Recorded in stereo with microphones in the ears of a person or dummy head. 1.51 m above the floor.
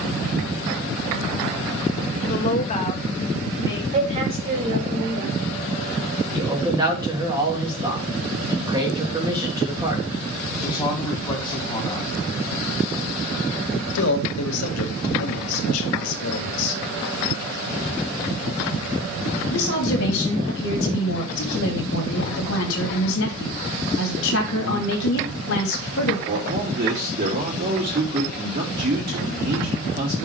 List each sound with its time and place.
2.2 s a woman speaking: 50° left (ahead or behind), 1.2 m; by 3.8 s 20° left (ahead or behind), 2.5 m
3.9 s a woman speaking: 35° right (ahead or behind), 3.5 m
6.3 s a man speaking: 20° right (ahead or behind), 2 m
10.5 s a man speaking: 25° left (ahead or behind), 2.5 m
13.9 s a man speaking: 80° left, 1.9 m
19.5 s a woman speaking: 70° left (ahead or behind), 2.5 m
26.3 s a man speaking: 45° right (ahead or behind), 3.5 m